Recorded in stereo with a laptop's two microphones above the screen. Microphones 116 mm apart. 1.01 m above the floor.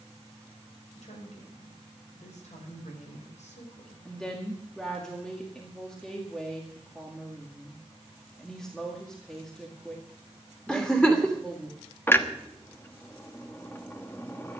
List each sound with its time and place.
0.9 s a woman speaking: 80° left, 5.5 m
4.0 s a woman speaking: 5° left (ahead or behind), 2.0 m
10.7 s a giggle: 10° left (ahead or behind), 3 m
12.1 s a clunk: 20° left (ahead or behind), 1.3 m